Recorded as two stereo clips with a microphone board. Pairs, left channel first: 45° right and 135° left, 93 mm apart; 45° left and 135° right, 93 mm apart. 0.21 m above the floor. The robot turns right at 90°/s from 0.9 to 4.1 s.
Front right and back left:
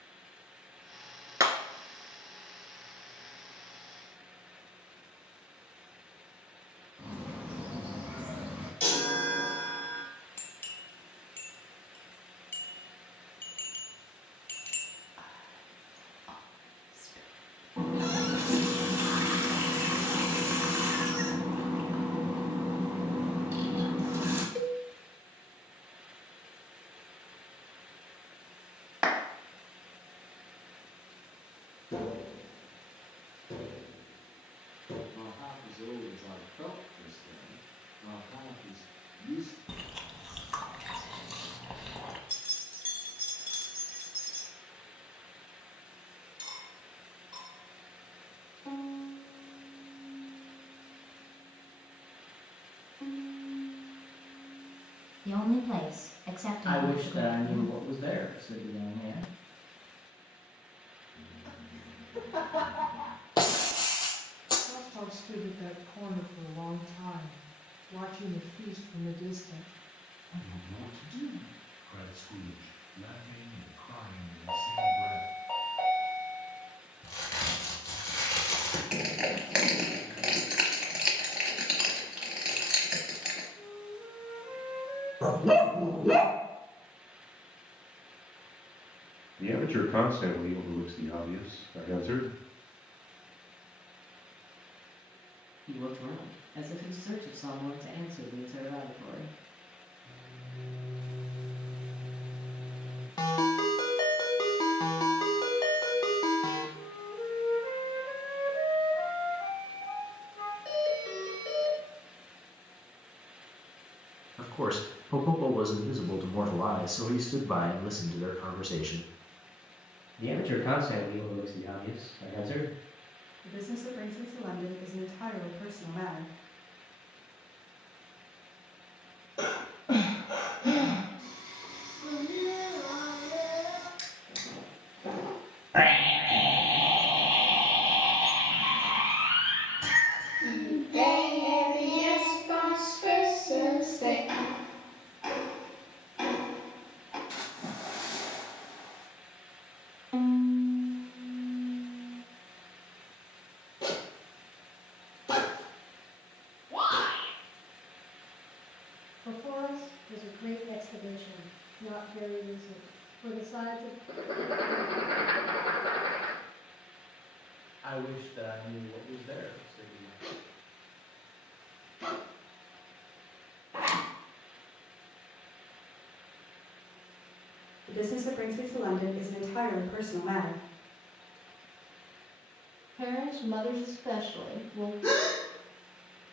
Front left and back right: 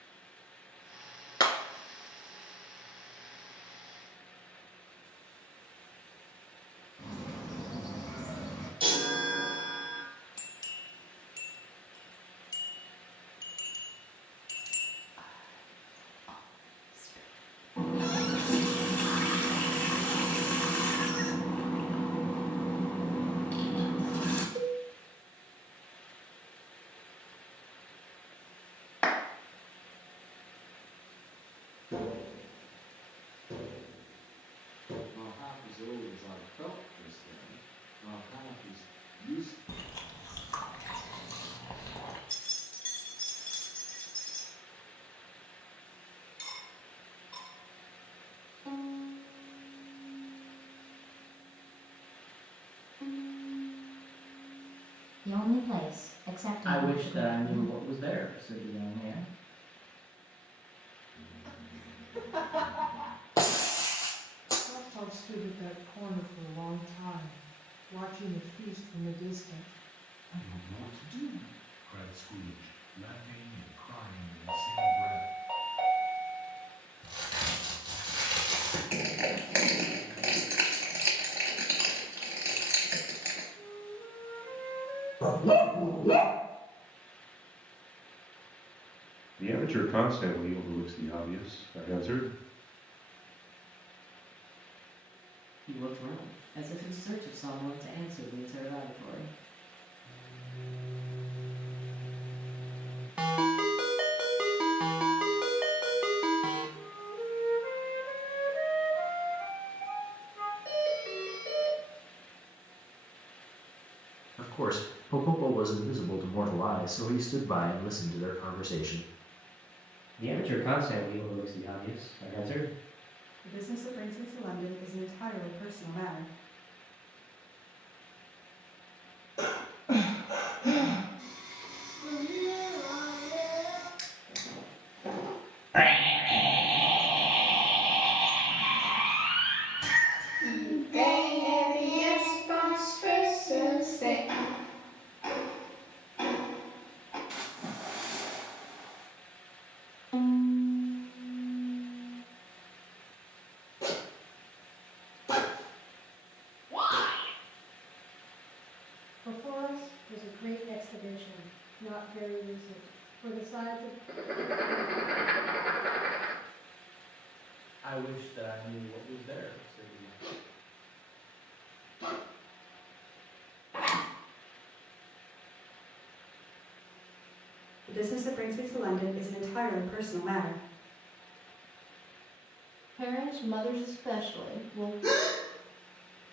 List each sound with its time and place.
1.4 s breaking glass: 80° left, 0.8 m; by 1.6 s 95° left, 0.8 m
7.0 s a bird: 65° left, 1.1 m
8.8 s a chime: 120° right, 1.6 m
10.4 s a bell: 15° left, 0.5 m
15.2 s whispering: 60° left, 1.0 m
17.8 s a running tap: 95° left, 0.7 m
24.6 s a cowbell: 135° right, 0.5 m
29.0 s a clap: 80° left, 1.0 m
31.9 s tapping: 85° right, 1.1 m
35.1 s a man speaking: 15° right, 1.8 m
39.7 s chewing: 55° left, 0.6 m
42.3 s keys jangling: 100° left, 0.8 m
46.4 s cutlery clinking: 120° left, 1.0 m
48.6 s a violin: 80° right, 1.3 m
55.2 s a woman speaking: 130° right, 1.8 m
56.6 s a man speaking: 30° right, 2 m
61.1 s laughter: 55° right, 1.8 m
63.4 s breaking glass: 5° right, 0.9 m
64.7 s a woman speaking: 150° right, 1.5 m
70.3 s a man speaking: 45° right, 2.5 m
74.5 s a chime: 70° right, 1.1 m
77.0 s a crack: 100° right, 1.7 m
78.9 s crushing: 155° right, 0.9 m
83.5 s a flute: 5° right, 1.9 m
85.2 s a dog barking: 45° left, 0.8 m
89.4 s a man speaking: 40° right, 1.0 m
95.7 s a man speaking: straight behind, 1.4 m
100.0 s a microwave: 50° right, 2.5 m
103.2 s a ringtone: 65° right, 0.5 m
106.8 s a flute: 45° right, 1.7 m
110.7 s a doorbell: 75° left, 2 m
114.4 s a man speaking: 45° left, 1.4 m
120.2 s a man speaking: 20° right, 1.2 m
123.4 s a woman speaking: 40° left, 1.1 m
129.4 s breathing: 5° right, 1.1 m
131.2 s singing: 55° right, 2 m
134.0 s a drawer: 40° right, 2 m
135.7 s a scream: 140° left, 1.4 m
140.4 s singing: 20° right, 1.5 m
144.3 s ticking: 55° left, 1.2 m
147.3 s a splash: 45° right, 1.8 m
150.1 s a violin: 75° left, 0.5 m
153.8 s a zipper: 5° right, 1.1 m
156.7 s a shout: 15° left, 1.6 m
159.2 s a woman speaking: 65° right, 1.3 m
164.1 s writing: 50° right, 1.9 m
167.8 s a man speaking: straight ahead, 1.5 m
170.2 s a zipper: 45° left, 1.0 m
173.7 s a zipper: 100° left, 0.8 m
177.9 s a woman speaking: 50° right, 2.5 m
183.0 s a woman speaking: 165° left, 1.4 m
185.0 s a gasp: 20° left, 2 m